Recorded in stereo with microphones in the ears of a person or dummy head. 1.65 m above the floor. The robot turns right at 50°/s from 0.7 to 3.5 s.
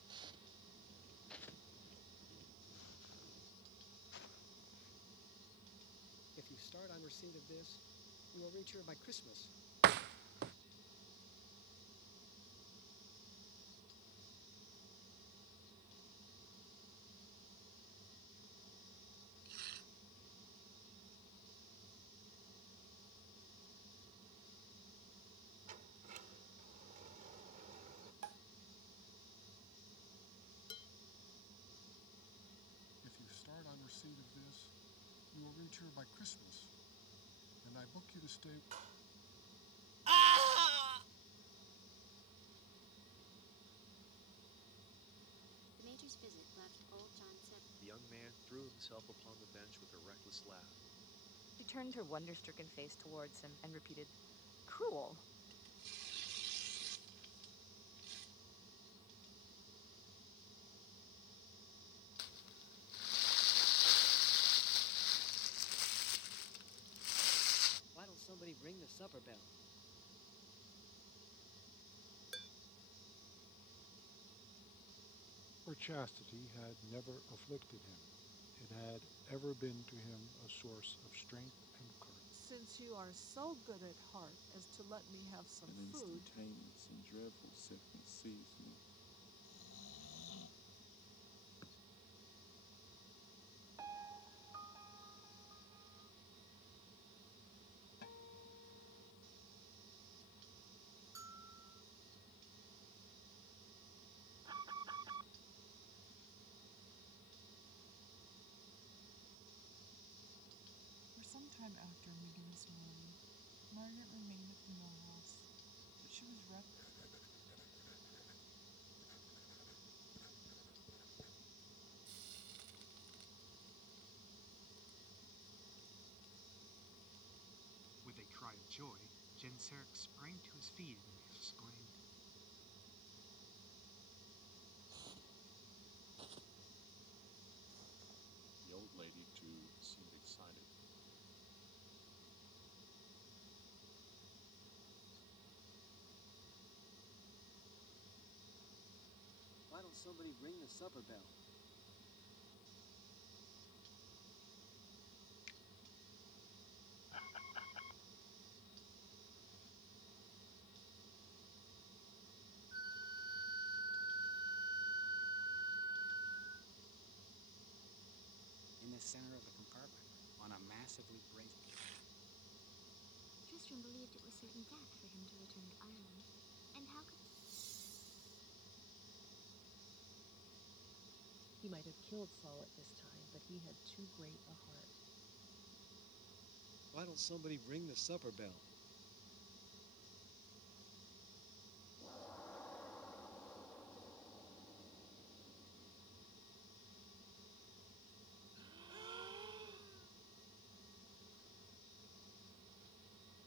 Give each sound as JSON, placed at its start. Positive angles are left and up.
{"t": 0.1, "sound": "footsteps", "side_deg": -25}
{"t": 6.4, "sound": "a man speaking", "side_deg": 55}
{"t": 9.8, "sound": "a door slam", "side_deg": -45}
{"t": 19.4, "sound": "tearing paper", "side_deg": -55}
{"t": 25.7, "sound": "a sliding door", "side_deg": -40}
{"t": 28.2, "sound": "a pop", "side_deg": -70}
{"t": 30.7, "sound": "dishes clattering", "side_deg": 30}
{"t": 33.0, "sound": "a man speaking", "side_deg": 70}
{"t": 38.7, "sound": "a clap", "side_deg": -35}
{"t": 40.1, "sound": "a scream", "side_deg": -40}
{"t": 45.8, "sound": "a woman speaking", "side_deg": -70}
{"t": 47.8, "sound": "a man speaking", "side_deg": -5}
{"t": 51.6, "sound": "a woman speaking", "side_deg": 15}
{"t": 55.5, "sound": "tearing paper", "side_deg": -60}
{"t": 62.2, "sound": "crumpling", "side_deg": 60}
{"t": 68.0, "sound": "a man speaking", "side_deg": 10}
{"t": 72.3, "sound": "dishes clattering", "side_deg": 0}
{"t": 75.7, "sound": "a man speaking", "side_deg": 15}
{"t": 82.3, "sound": "a woman speaking", "side_deg": -15}
{"t": 85.7, "sound": "a man speaking", "side_deg": 50}
{"t": 89.4, "sound": "snoring", "side_deg": 80}
{"t": 91.6, "sound": "a thud", "side_deg": 20}
{"t": 93.8, "sound": "a piano", "side_deg": -20}
{"t": 98.0, "sound": "a guitar", "side_deg": 55}
{"t": 101.2, "sound": "a bell", "side_deg": -15}
{"t": 104.5, "sound": "an alarm", "side_deg": -20}
{"t": 111.2, "sound": "a woman speaking", "side_deg": -35}
{"t": 116.7, "sound": "writing", "side_deg": 20}
{"t": 122.0, "sound": "frying", "side_deg": -70}
{"t": 128.0, "sound": "a man speaking", "side_deg": -5}
{"t": 134.9, "sound": "footsteps", "side_deg": -15}
{"t": 138.6, "sound": "a man speaking", "side_deg": -30}
{"t": 149.7, "sound": "a man speaking", "side_deg": 25}
{"t": 155.5, "sound": "a finger snap", "side_deg": 60}
{"t": 157.1, "sound": "an alarm", "side_deg": 35}
{"t": 162.7, "sound": "a flute", "side_deg": -25}
{"t": 168.8, "sound": "a man speaking", "side_deg": -60}
{"t": 171.6, "sound": "tearing paper", "side_deg": -35}
{"t": 173.5, "sound": "a woman speaking", "side_deg": 5}
{"t": 177.2, "sound": "laughter", "side_deg": -55}
{"t": 181.6, "sound": "a woman speaking", "side_deg": -5}
{"t": 186.9, "sound": "a man speaking", "side_deg": -45}
{"t": 192.0, "sound": "an explosion", "side_deg": 10}
{"t": 198.6, "sound": "a gasp", "side_deg": -20}